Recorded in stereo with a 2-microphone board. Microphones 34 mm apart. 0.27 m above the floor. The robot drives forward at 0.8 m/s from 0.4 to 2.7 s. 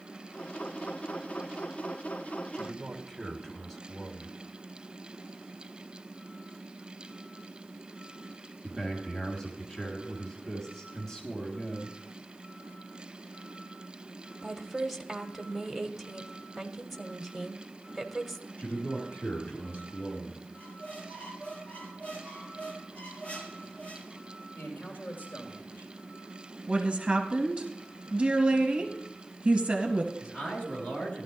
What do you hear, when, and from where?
2.5 s a man speaking: 5° left (ahead or behind), 1.5 m
8.6 s a man speaking: 20° left (ahead or behind), 1.8 m
14.4 s a woman speaking: centre (ahead or behind), 1.0 m
18.6 s a man speaking: 45° left (ahead or behind), 4.5 m
20.6 s a squeak: 40° left (ahead or behind), 2.5 m
24.6 s a man speaking: 80° left, 6 m
26.7 s a woman speaking: 35° right (ahead or behind), 1.7 m
30.2 s a man speaking: 35° left (ahead or behind), 4.5 m